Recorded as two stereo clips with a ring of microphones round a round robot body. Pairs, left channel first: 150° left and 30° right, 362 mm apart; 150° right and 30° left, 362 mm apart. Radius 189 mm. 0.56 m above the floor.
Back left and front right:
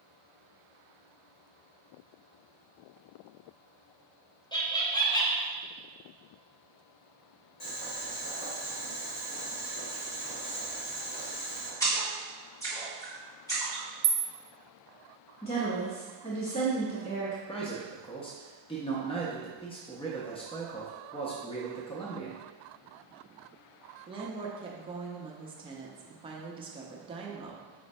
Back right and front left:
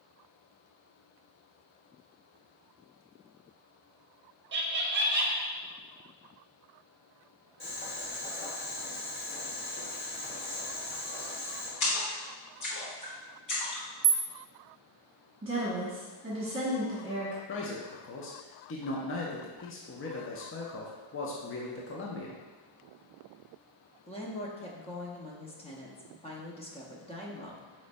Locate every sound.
4.5 s laughter: 75° left, 0.7 m
7.6 s boiling: 150° left, 1.9 m
11.8 s a splash: 130° right, 1.7 m
14.0 s a rattle: 15° right, 0.6 m
15.4 s a woman speaking: 95° left, 1.2 m
17.5 s a man speaking: 145° right, 0.6 m
24.1 s a woman speaking: 90° right, 0.7 m